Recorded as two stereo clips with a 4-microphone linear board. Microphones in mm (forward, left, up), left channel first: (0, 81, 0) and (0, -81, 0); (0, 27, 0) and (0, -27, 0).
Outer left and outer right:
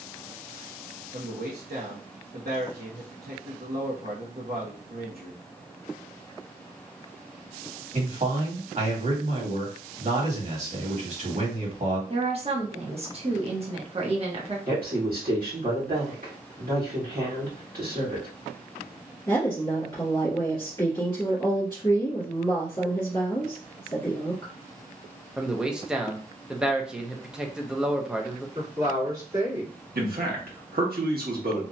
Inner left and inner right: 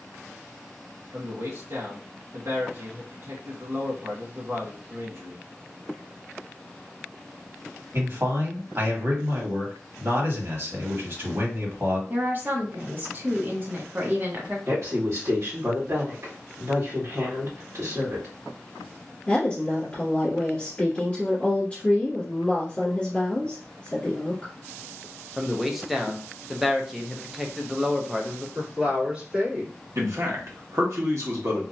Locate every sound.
1.1 s a man speaking: 70° right (ahead or behind), 1.2 m
7.9 s a man speaking: 45° right (ahead or behind), 1.7 m
12.1 s a woman speaking: 40° right (ahead or behind), 1.2 m
14.7 s a woman speaking: 60° right (ahead or behind), 1.6 m
19.3 s a woman speaking: 25° left (ahead or behind), 2 m
25.4 s a man speaking: 5° right (ahead or behind), 0.7 m
28.6 s a woman speaking: 25° right (ahead or behind), 2.5 m
29.9 s a man speaking: 70° right (ahead or behind), 1.4 m